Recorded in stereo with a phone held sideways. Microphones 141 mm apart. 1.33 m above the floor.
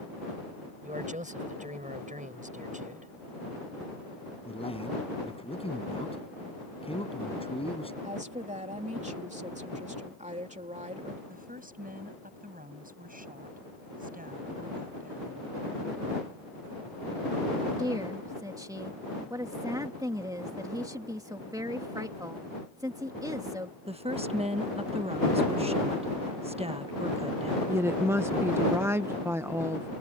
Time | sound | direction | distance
0.8 | a man speaking | 65° right (ahead or behind) | ?
4.5 | a man speaking | 40° left (ahead or behind) | ?
8.0 | a woman speaking | 55° right (ahead or behind) | ?
11.3 | a woman speaking | 85° right | ?
17.8 | a woman speaking | 25° right (ahead or behind) | ?
23.9 | a woman speaking | 45° right (ahead or behind) | ?
27.7 | a woman speaking | 20° right (ahead or behind) | ?